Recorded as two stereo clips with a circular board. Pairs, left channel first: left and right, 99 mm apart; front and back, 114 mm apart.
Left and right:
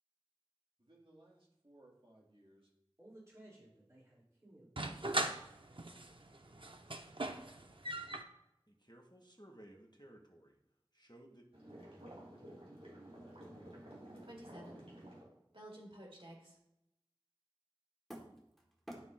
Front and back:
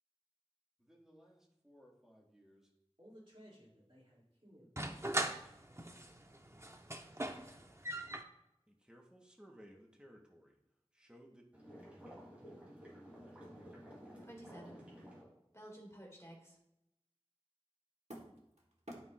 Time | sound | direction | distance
0.8 | a man speaking | 95° right | 1.8 m
3.0 | a man speaking | 145° right | 2.5 m
4.8 | a dog barking | 115° right | 0.6 m
8.7 | a man speaking | 100° left | 1.1 m
11.5 | boiling | 100° right | 3 m
14.2 | a woman speaking | 65° right | 2 m
18.1 | hammering | straight behind | 1.4 m